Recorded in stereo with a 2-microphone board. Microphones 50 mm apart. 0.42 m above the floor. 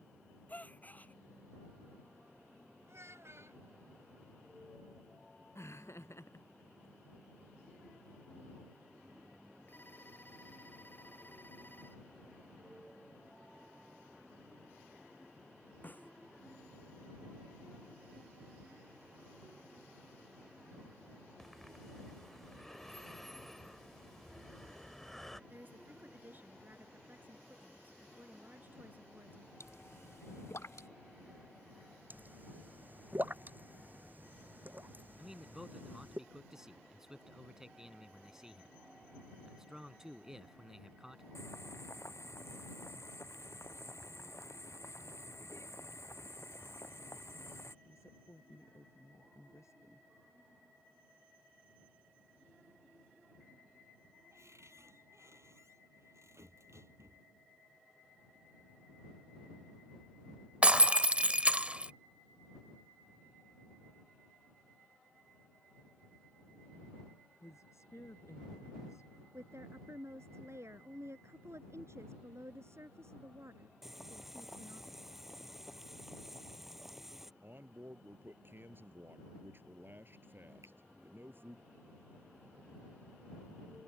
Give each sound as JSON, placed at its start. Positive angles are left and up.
{"t": 0.5, "sound": "a gasp", "side_deg": 30}
{"t": 2.9, "sound": "a child speaking", "side_deg": -65}
{"t": 5.5, "sound": "laughter", "side_deg": 65}
{"t": 9.7, "sound": "a phone ringing", "side_deg": 45}
{"t": 15.8, "sound": "a snare drum", "side_deg": 35}
{"t": 21.4, "sound": "breathing", "side_deg": 5}
{"t": 25.5, "sound": "a woman speaking", "side_deg": -40}
{"t": 29.6, "sound": "a pop", "side_deg": 75}
{"t": 32.1, "sound": "a pop", "side_deg": -35}
{"t": 35.2, "sound": "a man speaking", "side_deg": -10}
{"t": 41.4, "sound": "boiling", "side_deg": 70}
{"t": 47.9, "sound": "a woman speaking", "side_deg": 80}
{"t": 54.3, "sound": "a cupboard door", "side_deg": -70}
{"t": 60.6, "sound": "breaking glass", "side_deg": -25}
{"t": 67.4, "sound": "a woman speaking", "side_deg": 80}
{"t": 69.3, "sound": "a woman speaking", "side_deg": -65}
{"t": 73.8, "sound": "boiling", "side_deg": -5}
{"t": 77.4, "sound": "a man speaking", "side_deg": -45}
{"t": 80.6, "sound": "a finger snap", "side_deg": -80}